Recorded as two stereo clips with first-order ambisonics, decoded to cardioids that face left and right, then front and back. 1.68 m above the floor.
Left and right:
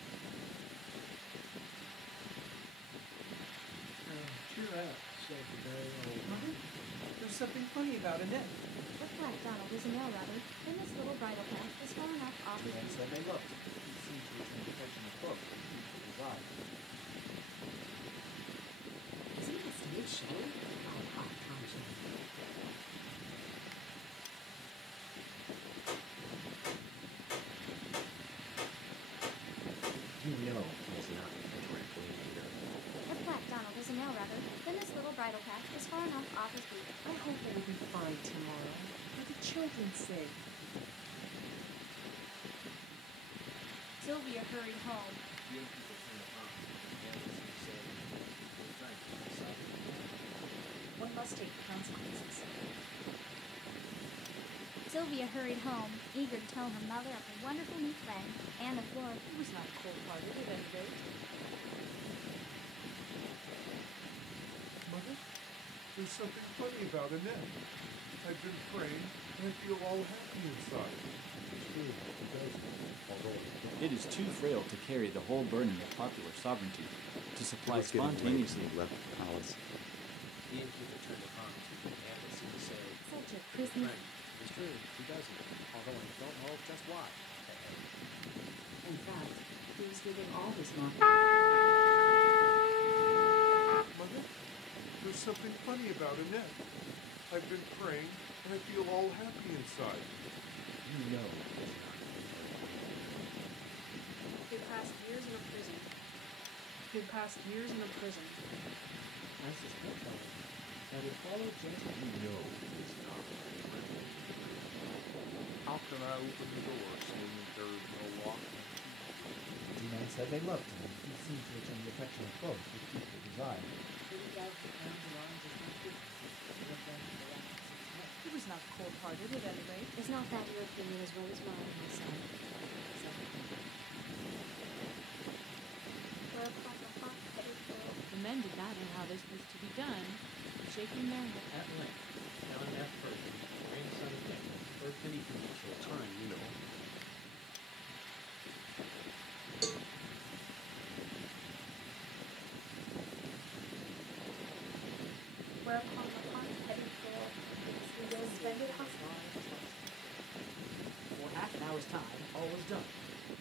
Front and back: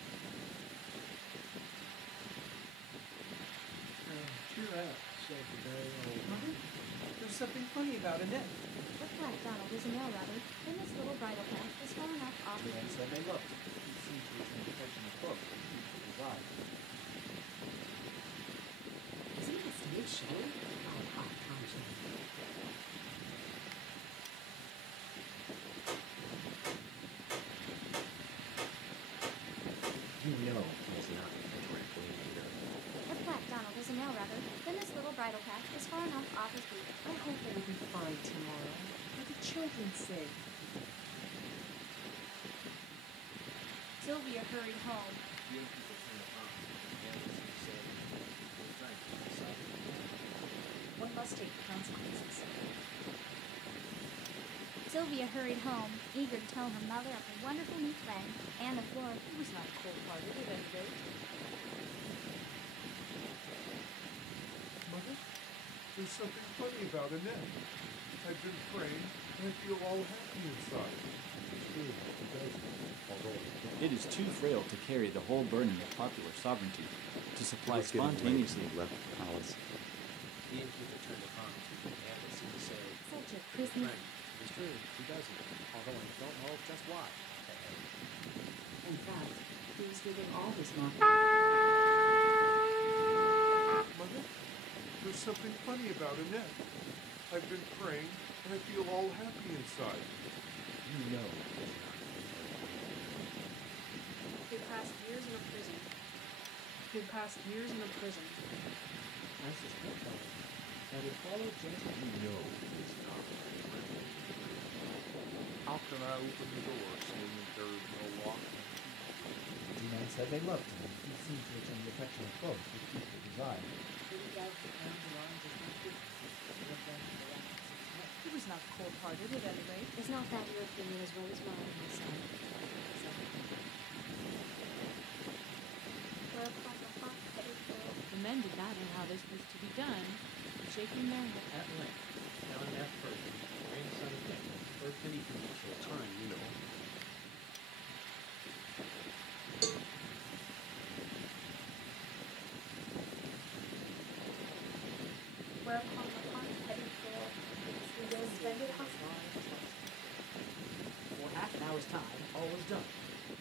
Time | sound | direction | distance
4.1 | a man speaking | 145° left | 3 m
6.2 | a man speaking | 120° right | 1.8 m
9.0 | a woman speaking | 105° right | 0.5 m
12.6 | a man speaking | 130° left | 3 m
19.4 | a woman speaking | 125° left | 3 m
25.9 | a gunshot | 135° left | 3 m
30.2 | a man speaking | 160° right | 1.0 m
33.1 | a woman speaking | 125° left | 0.9 m
37.0 | a woman speaking | 95° right | 1.2 m
44.0 | a woman speaking | 140° left | 0.9 m
45.5 | a man speaking | straight behind | 1.3 m
51.0 | a woman speaking | 130° right | 1.7 m
54.9 | a woman speaking | 160° left | 0.5 m
59.3 | a woman speaking | 55° right | 0.8 m
64.9 | a man speaking | 55° right | 0.9 m
71.5 | a man speaking | 95° left | 0.8 m
73.8 | a man speaking | 150° right | 0.5 m
77.7 | a man speaking | 105° left | 0.6 m
80.5 | a man speaking | 140° left | 1.1 m
83.0 | a woman speaking | 130° right | 0.6 m
84.3 | a man speaking | 130° left | 0.6 m
88.8 | a woman speaking | 120° left | 3 m
91.0 | a trumpet | 105° left | 0.8 m
93.9 | a man speaking | 110° left | 0.8 m
100.8 | a man speaking | 120° right | 0.6 m
104.5 | a woman speaking | 115° left | 1.1 m
106.9 | a woman speaking | 100° right | 1.6 m
109.4 | a man speaking | 105° left | 3 m
111.9 | a man speaking | 145° right | 1.2 m
115.7 | a man speaking | 130° left | 0.6 m
119.8 | a man speaking | 20° left | 0.7 m
124.1 | a man speaking | 145° left | 2.5 m
128.2 | a woman speaking | 150° right | 0.7 m
130.0 | a woman speaking | 55° right | 0.7 m
136.3 | a woman speaking | 125° left | 3 m
138.0 | a woman speaking | 150° right | 0.5 m
141.5 | a man speaking | 115° left | 1.8 m
145.0 | a man speaking | 40° left | 0.7 m
149.6 | a cowbell | 160° right | 0.5 m
155.7 | a woman speaking | 90° right | 1.2 m
158.0 | a woman speaking | 155° left | 1.1 m
161.1 | a man speaking | 140° right | 1.7 m